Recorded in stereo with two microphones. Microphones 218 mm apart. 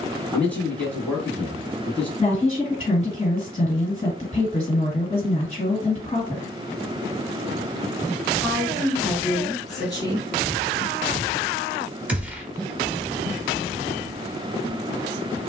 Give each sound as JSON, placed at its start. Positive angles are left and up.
{"t": 0.3, "sound": "a man speaking", "side_deg": 5, "distance_m": 1.5}
{"t": 2.2, "sound": "a woman speaking", "side_deg": 30, "distance_m": 2.0}
{"t": 8.4, "sound": "a woman speaking", "side_deg": 20, "distance_m": 1.3}
{"t": 12.1, "sound": "a gunshot", "side_deg": -5, "distance_m": 0.8}